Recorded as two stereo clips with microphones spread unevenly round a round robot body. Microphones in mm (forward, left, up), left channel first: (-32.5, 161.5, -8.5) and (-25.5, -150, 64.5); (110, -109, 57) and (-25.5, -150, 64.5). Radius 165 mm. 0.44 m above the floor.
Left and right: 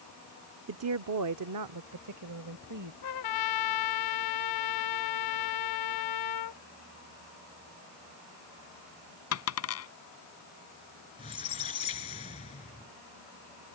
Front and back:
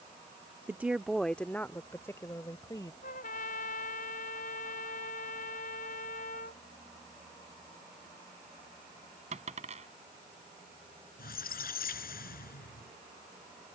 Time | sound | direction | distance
0.7 | a woman speaking | 100° right | ?
3.0 | a trumpet | 70° left | ?
9.3 | a dropped coin | 135° left | ?
11.2 | a squeak | 20° left | ?